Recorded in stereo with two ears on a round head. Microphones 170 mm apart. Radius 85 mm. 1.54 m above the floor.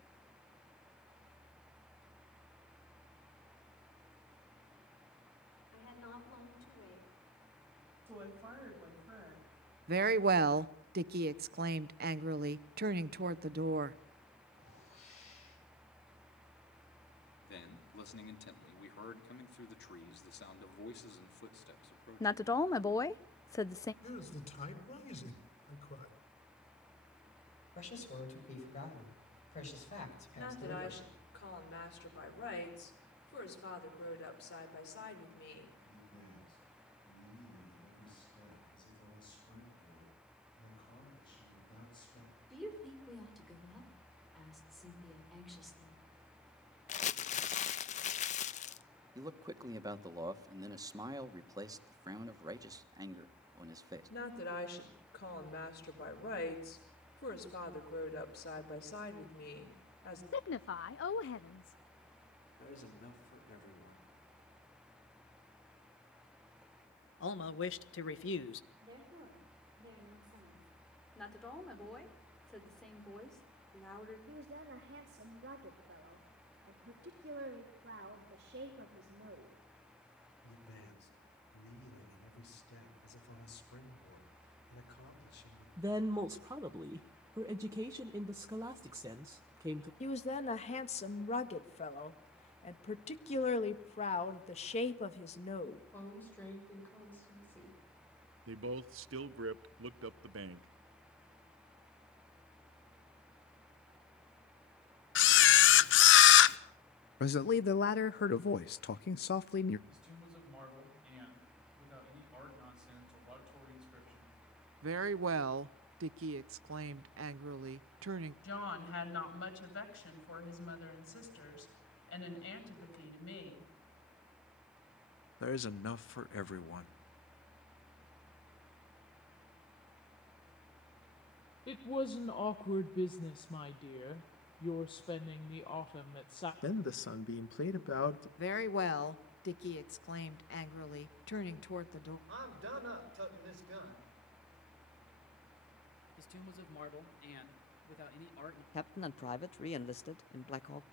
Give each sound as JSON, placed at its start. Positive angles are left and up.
{"t": 5.7, "sound": "a woman speaking", "side_deg": 75, "distance_m": 6.5}
{"t": 8.1, "sound": "a woman speaking", "side_deg": -10, "distance_m": 8.0}
{"t": 9.9, "sound": "a woman speaking", "side_deg": -55, "distance_m": 0.9}
{"t": 14.5, "sound": "a whoosh", "side_deg": 35, "distance_m": 9.0}
{"t": 17.4, "sound": "a man speaking", "side_deg": 60, "distance_m": 3.0}
{"t": 22.2, "sound": "a woman speaking", "side_deg": 15, "distance_m": 0.6}
{"t": 24.0, "sound": "a man speaking", "side_deg": 35, "distance_m": 5.0}
{"t": 27.8, "sound": "a man speaking", "side_deg": 40, "distance_m": 8.0}
{"t": 30.4, "sound": "a woman speaking", "side_deg": 60, "distance_m": 7.0}
{"t": 35.9, "sound": "a man speaking", "side_deg": 25, "distance_m": 9.5}
{"t": 42.5, "sound": "a woman speaking", "side_deg": 0, "distance_m": 6.0}
{"t": 46.9, "sound": "crumpling", "side_deg": 40, "distance_m": 0.8}
{"t": 49.1, "sound": "a man speaking", "side_deg": -20, "distance_m": 1.4}
{"t": 54.1, "sound": "a woman speaking", "side_deg": 55, "distance_m": 4.5}
{"t": 60.3, "sound": "a woman speaking", "side_deg": 65, "distance_m": 0.6}
{"t": 62.6, "sound": "a man speaking", "side_deg": 45, "distance_m": 5.0}
{"t": 67.2, "sound": "a man speaking", "side_deg": 70, "distance_m": 1.5}
{"t": 68.8, "sound": "a woman speaking", "side_deg": -20, "distance_m": 4.5}
{"t": 71.2, "sound": "a woman speaking", "side_deg": 5, "distance_m": 4.5}
{"t": 74.3, "sound": "a woman speaking", "side_deg": -55, "distance_m": 3.0}
{"t": 80.4, "sound": "a man speaking", "side_deg": 60, "distance_m": 6.5}
{"t": 85.8, "sound": "a woman speaking", "side_deg": -15, "distance_m": 1.1}
{"t": 90.0, "sound": "a woman speaking", "side_deg": 35, "distance_m": 1.7}
{"t": 95.9, "sound": "a woman speaking", "side_deg": 10, "distance_m": 8.0}
{"t": 98.5, "sound": "a man speaking", "side_deg": -75, "distance_m": 0.8}
{"t": 105.2, "sound": "a camera shutter", "side_deg": 65, "distance_m": 0.8}
{"t": 107.2, "sound": "a man speaking", "side_deg": 55, "distance_m": 0.6}
{"t": 109.9, "sound": "a man speaking", "side_deg": -5, "distance_m": 8.0}
{"t": 114.8, "sound": "a woman speaking", "side_deg": -75, "distance_m": 0.5}
{"t": 118.4, "sound": "a woman speaking", "side_deg": 65, "distance_m": 8.5}
{"t": 125.4, "sound": "a man speaking", "side_deg": 70, "distance_m": 0.7}
{"t": 131.7, "sound": "a woman speaking", "side_deg": 25, "distance_m": 1.1}
{"t": 136.6, "sound": "a man speaking", "side_deg": 70, "distance_m": 1.2}
{"t": 138.4, "sound": "a woman speaking", "side_deg": 65, "distance_m": 1.3}
{"t": 142.3, "sound": "a man speaking", "side_deg": -65, "distance_m": 5.5}
{"t": 146.2, "sound": "a man speaking", "side_deg": 45, "distance_m": 2.0}
{"t": 148.7, "sound": "a man speaking", "side_deg": 35, "distance_m": 0.6}